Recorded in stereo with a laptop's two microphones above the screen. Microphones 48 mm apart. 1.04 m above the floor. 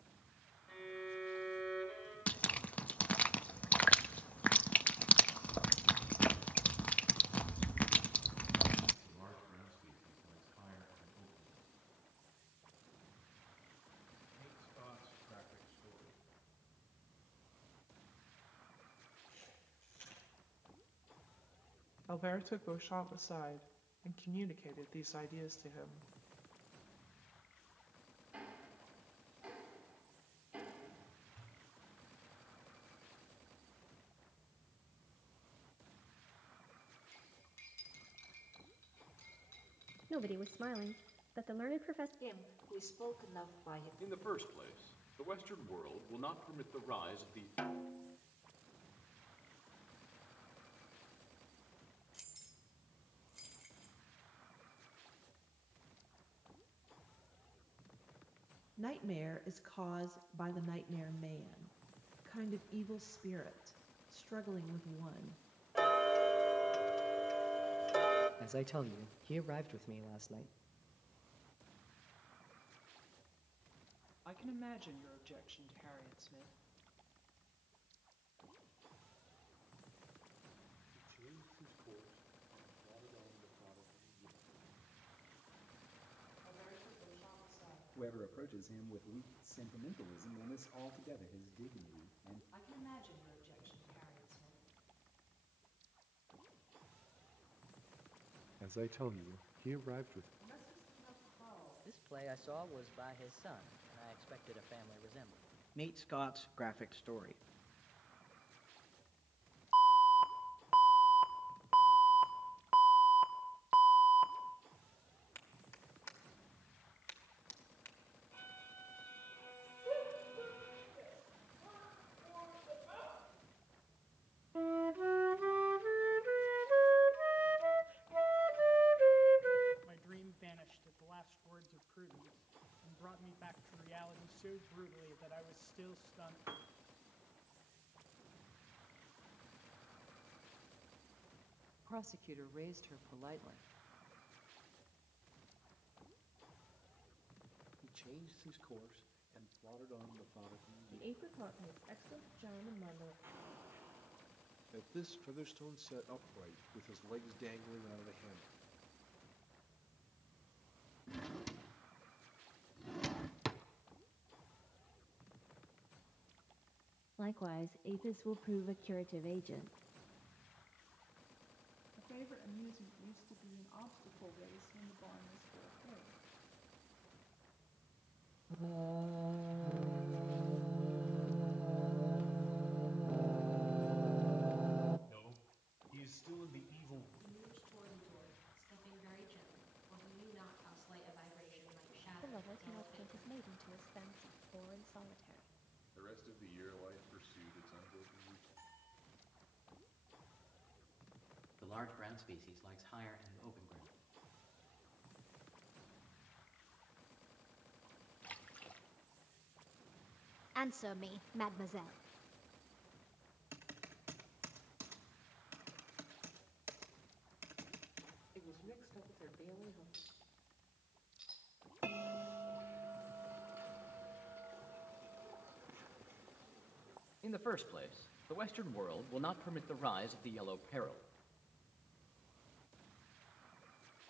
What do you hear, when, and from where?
0.7 s a violin: 20° left (ahead or behind), 6.5 m
2.3 s dripping: 30° left (ahead or behind), 0.5 m
9.0 s a man speaking: 10° right (ahead or behind), 8 m
14.4 s a man speaking: 65° left (ahead or behind), 6 m
19.3 s a camera shutter: 50° left (ahead or behind), 9.5 m
22.1 s a woman speaking: 50° left (ahead or behind), 1.0 m
28.3 s ticking: 25° right (ahead or behind), 2.5 m
31.4 s a pop: 50° left (ahead or behind), 9.5 m
37.1 s cutlery clinking: 85° left, 5 m
40.1 s a woman speaking: 35° right (ahead or behind), 0.7 m
42.2 s a woman speaking: 80° left, 2.5 m
44.0 s a man speaking: 45° left (ahead or behind), 2.5 m
47.6 s a snare drum: 35° left (ahead or behind), 0.7 m
52.1 s keys jangling: 5° right (ahead or behind), 2.5 m
58.8 s a woman speaking: 5° left (ahead or behind), 1.0 m
65.8 s ticking: centre (ahead or behind), 1.7 m
68.4 s a man speaking: 10° left (ahead or behind), 1.1 m
74.2 s a woman speaking: 5° right (ahead or behind), 1.7 m
80.9 s a man speaking: 75° right (ahead or behind), 3 m
86.4 s a woman speaking: 75° left (ahead or behind), 8 m
88.0 s a man speaking: 60° left (ahead or behind), 2.0 m
92.5 s a woman speaking: 65° left (ahead or behind), 8 m
98.6 s a man speaking: 55° right (ahead or behind), 0.8 m
100.4 s a woman speaking: 55° left (ahead or behind), 6.5 m
101.8 s a man speaking: 20° right (ahead or behind), 0.8 m
105.8 s a man speaking: 15° left (ahead or behind), 0.6 m
109.7 s an alarm: 30° right (ahead or behind), 1.5 m
115.3 s a clap: 70° left (ahead or behind), 2.5 m
118.3 s a violin: 55° left (ahead or behind), 4.5 m
119.8 s a shout: 5° right (ahead or behind), 4.5 m
124.5 s a flute: 35° right (ahead or behind), 0.5 m
129.8 s a man speaking: 5° left (ahead or behind), 1.3 m
136.5 s a piano: 70° right (ahead or behind), 1.0 m
141.8 s a woman speaking: 70° right (ahead or behind), 0.9 m
147.8 s a man speaking: 20° right (ahead or behind), 1.5 m
150.9 s a woman speaking: 60° right (ahead or behind), 1.2 m
153.2 s an explosion: 55° right (ahead or behind), 9.5 m
154.7 s a man speaking: 10° right (ahead or behind), 0.8 m
161.1 s a drawer: 5° left (ahead or behind), 0.9 m
167.2 s a woman speaking: 40° left (ahead or behind), 0.5 m
172.0 s a woman speaking: 70° left (ahead or behind), 2.0 m
178.5 s singing: 30° right (ahead or behind), 1.2 m
185.1 s a man speaking: 85° left, 3.5 m
187.2 s a woman speaking: 35° left (ahead or behind), 8 m
192.2 s a woman speaking: 20° left (ahead or behind), 1.3 m
195.9 s a man speaking: 30° left (ahead or behind), 2.5 m
198.6 s a bell: 75° right (ahead or behind), 9 m
201.6 s a man speaking: 20° left (ahead or behind), 2.5 m
208.2 s a splash: 35° left (ahead or behind), 0.7 m
210.6 s a woman speaking: 5° left (ahead or behind), 0.8 m
213.5 s typing on a keyboard: 65° right (ahead or behind), 1.5 m
218.3 s a woman speaking: 65° left (ahead or behind), 3 m
219.9 s a clink: 15° right (ahead or behind), 3 m
221.8 s a bell: 60° right (ahead or behind), 1.0 m
227.2 s a man speaking: 40° left (ahead or behind), 1.4 m